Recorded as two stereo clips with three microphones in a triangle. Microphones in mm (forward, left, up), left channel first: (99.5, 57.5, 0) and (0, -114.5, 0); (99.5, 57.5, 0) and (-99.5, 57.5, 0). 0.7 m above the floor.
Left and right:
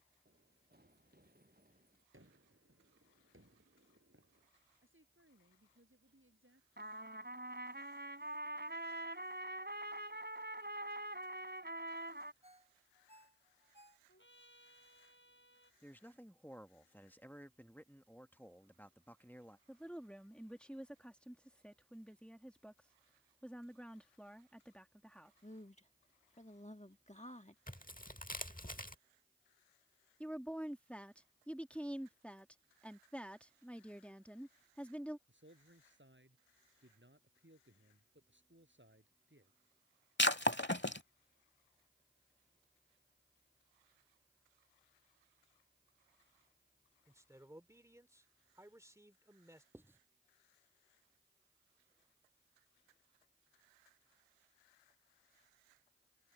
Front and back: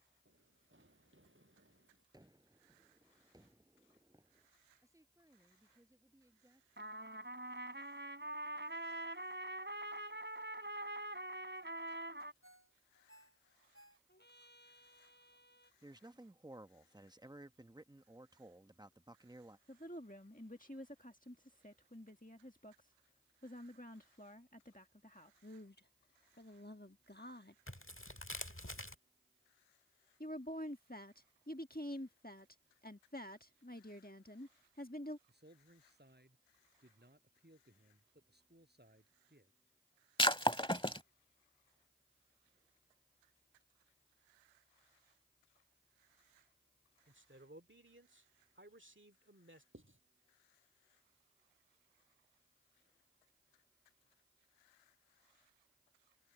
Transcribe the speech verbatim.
I say Friday because it will be exactly... There's nothing horrible that has ever been written or told about the Buccaneer life. The little room in which he was accustomed to sit when busy at his books was on the ground floor at the back of the house. Food, for the love of God. You were born fat. You became fat. And fat, my dear Danton, has been... Del the soldiering side did not appeal to him, but the school side did. Instead of obedience, I received a message.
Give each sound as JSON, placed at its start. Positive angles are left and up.
{"t": 0.2, "sound": "running footsteps", "azimuth_deg": -160}
{"t": 2.1, "sound": "a gunshot", "azimuth_deg": -110}
{"t": 4.8, "sound": "a woman speaking", "azimuth_deg": -105}
{"t": 6.8, "sound": "a trumpet", "azimuth_deg": -155}
{"t": 12.4, "sound": "a ringtone", "azimuth_deg": 180}
{"t": 14.1, "sound": "a trumpet", "azimuth_deg": 35}
{"t": 15.8, "sound": "a man speaking", "azimuth_deg": 130}
{"t": 19.7, "sound": "a woman speaking", "azimuth_deg": -25}
{"t": 25.4, "sound": "a woman speaking", "azimuth_deg": 10}
{"t": 27.7, "sound": "tearing paper", "azimuth_deg": 10}
{"t": 30.2, "sound": "a woman speaking", "azimuth_deg": -25}
{"t": 35.3, "sound": "a man speaking", "azimuth_deg": -145}
{"t": 40.2, "sound": "breaking glass", "azimuth_deg": 65}
{"t": 47.1, "sound": "a man speaking", "azimuth_deg": 165}
{"t": 49.7, "sound": "writing", "azimuth_deg": 160}